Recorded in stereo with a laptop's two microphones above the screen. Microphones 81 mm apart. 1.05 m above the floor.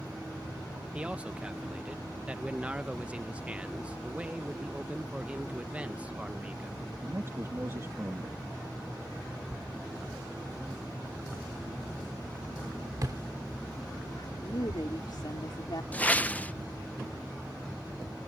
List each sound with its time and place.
0.9 s a man speaking: 15° right (ahead or behind)
7.0 s a man speaking: 40° right (ahead or behind)
9.5 s a thud: 55° right (ahead or behind)
14.2 s a woman speaking: 65° left (ahead or behind)
15.9 s a whoosh: 20° left (ahead or behind)